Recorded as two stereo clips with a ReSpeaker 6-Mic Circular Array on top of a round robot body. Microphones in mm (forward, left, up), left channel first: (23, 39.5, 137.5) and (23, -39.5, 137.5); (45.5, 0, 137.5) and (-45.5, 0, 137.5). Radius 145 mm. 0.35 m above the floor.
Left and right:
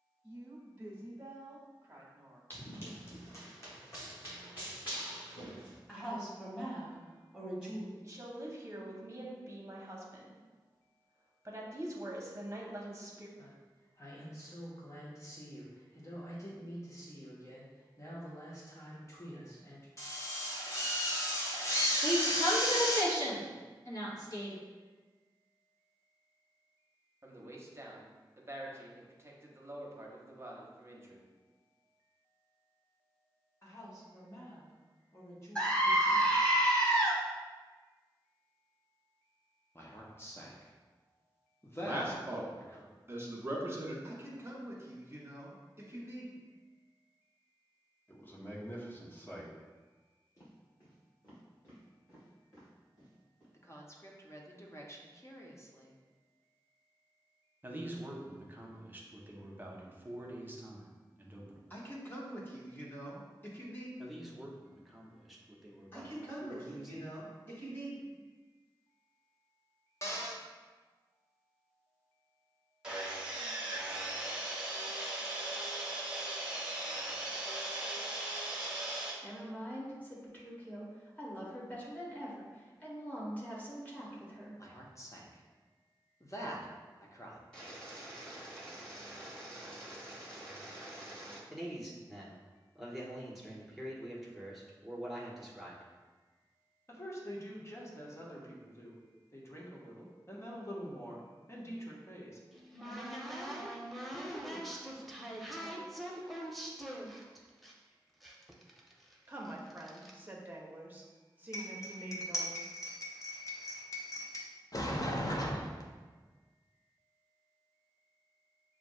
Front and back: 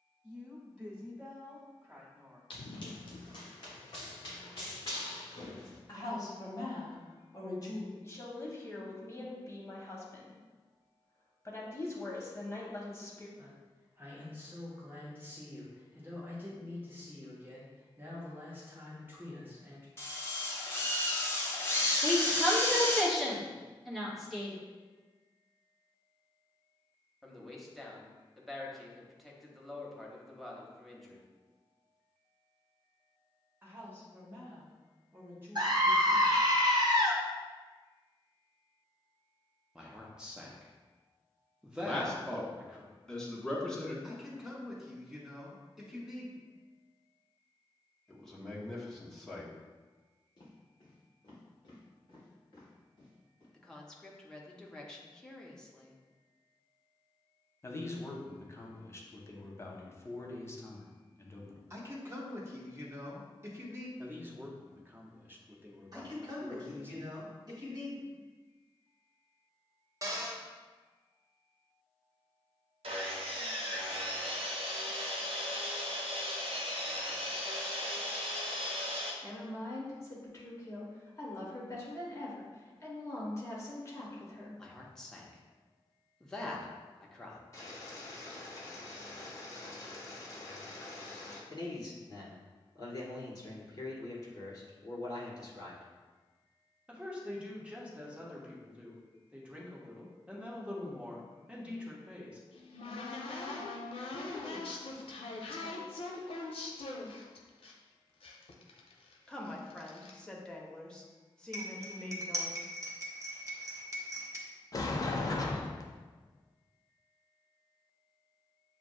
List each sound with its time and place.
0.2 s a woman speaking: 125° right, 1.5 m
2.5 s running footsteps: 25° left, 0.6 m; by 5.8 s 45° left, 2.5 m
5.9 s a woman speaking: 15° left, 1.7 m
8.0 s a woman speaking: 45° right, 0.9 m
13.4 s a man speaking: 120° left, 1.1 m
20.0 s a drill: 55° left, 1.2 m
22.0 s a woman speaking: 95° left, 1.5 m
27.2 s a man speaking: 90° right, 1.0 m
33.6 s a woman speaking: 125° left, 1.3 m
35.5 s a scream: 160° left, 1.5 m
39.8 s a man speaking: 105° left, 0.8 m
41.8 s a man speaking: 75° right, 1.2 m
44.0 s a man speaking: 100° right, 1.4 m
48.1 s a man speaking: 80° left, 1.2 m
50.4 s footsteps: 45° left, 1.3 m; by 53.4 s 40° left, 4.5 m
53.5 s a woman speaking: 80° left, 1.0 m
57.6 s a man speaking: 40° right, 0.9 m
61.7 s a man speaking: 140° left, 1.3 m
64.0 s a man speaking: 170° right, 0.9 m
65.9 s a man speaking: 150° left, 1.6 m
70.0 s a cupboard door: 135° left, 1.0 m
72.8 s sawing: 170° right, 0.7 m
79.2 s a woman speaking: 35° left, 1.6 m
84.6 s a man speaking: 80° left, 1.0 m
87.5 s boiling: 15° left, 1.5 m
91.5 s a man speaking: 5° left, 1.9 m
96.9 s a woman speaking: 110° left, 1.2 m
102.5 s a cupboard door: straight ahead, 0.5 m
109.3 s a woman speaking: 65° right, 0.9 m
111.5 s cutlery clinking: 130° left, 0.9 m
114.7 s a sliding door: 50° left, 0.5 m